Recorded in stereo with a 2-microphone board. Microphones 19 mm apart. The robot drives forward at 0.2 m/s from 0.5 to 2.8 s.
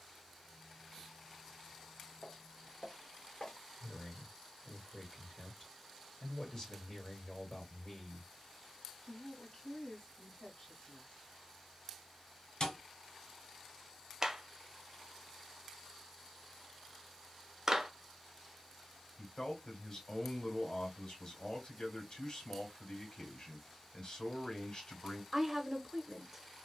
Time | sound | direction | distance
2.2 | footsteps | 40° left (ahead or behind) | 1.1 m
3.8 | a man speaking | 40° left (ahead or behind) | 2 m
9.0 | a woman speaking | 55° left (ahead or behind) | 1.3 m
12.6 | a thud | 50° left (ahead or behind) | 2 m
14.2 | a clap | 40° right (ahead or behind) | 0.7 m
19.2 | a man speaking | 50° left (ahead or behind) | 1.7 m
25.3 | a woman speaking | 25° right (ahead or behind) | 0.8 m